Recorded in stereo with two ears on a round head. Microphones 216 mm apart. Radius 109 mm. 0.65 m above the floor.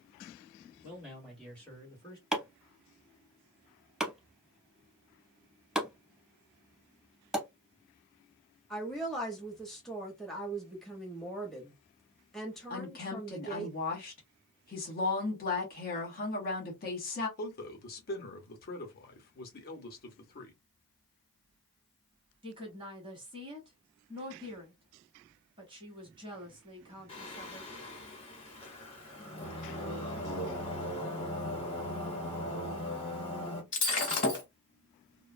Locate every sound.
0.8 s a man speaking: 5° right (ahead or behind), 1.7 m; by 2.2 s 20° left (ahead or behind), 1.5 m
2.3 s chopping: centre (ahead or behind), 0.8 m
8.7 s a woman speaking: centre (ahead or behind), 1.0 m
12.7 s a woman speaking: 40° left (ahead or behind), 1.3 m
17.4 s a man speaking: 40° left (ahead or behind), 0.8 m
22.4 s a woman speaking: 20° right (ahead or behind), 1.1 m
27.1 s singing: 25° left (ahead or behind), 1.3 m
33.7 s breaking glass: 35° left (ahead or behind), 1.5 m